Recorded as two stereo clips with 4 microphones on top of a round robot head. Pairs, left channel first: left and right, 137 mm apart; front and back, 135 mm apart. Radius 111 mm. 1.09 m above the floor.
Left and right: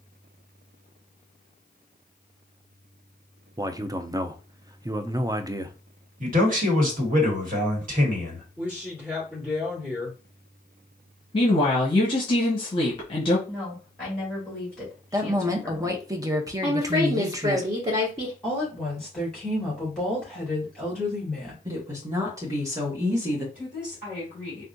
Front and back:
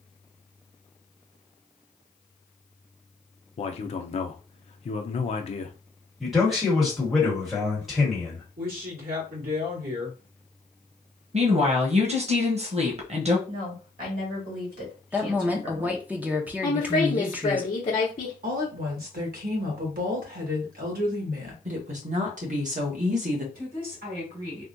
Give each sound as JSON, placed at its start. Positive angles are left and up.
{"t": 3.6, "sound": "a man speaking", "azimuth_deg": -30, "distance_m": 0.5}
{"t": 6.2, "sound": "a man speaking", "azimuth_deg": -90, "distance_m": 1.3}
{"t": 8.6, "sound": "a woman speaking", "azimuth_deg": -170, "distance_m": 2.0}
{"t": 11.3, "sound": "a woman speaking", "azimuth_deg": 145, "distance_m": 0.9}
{"t": 13.5, "sound": "a woman speaking", "azimuth_deg": 175, "distance_m": 2.0}
{"t": 15.1, "sound": "a woman speaking", "azimuth_deg": -115, "distance_m": 0.7}
{"t": 16.6, "sound": "a woman speaking", "azimuth_deg": -45, "distance_m": 0.8}
{"t": 18.4, "sound": "a woman speaking", "azimuth_deg": 175, "distance_m": 1.4}
{"t": 21.6, "sound": "a woman speaking", "azimuth_deg": -160, "distance_m": 1.0}
{"t": 23.6, "sound": "a woman speaking", "azimuth_deg": -170, "distance_m": 2.5}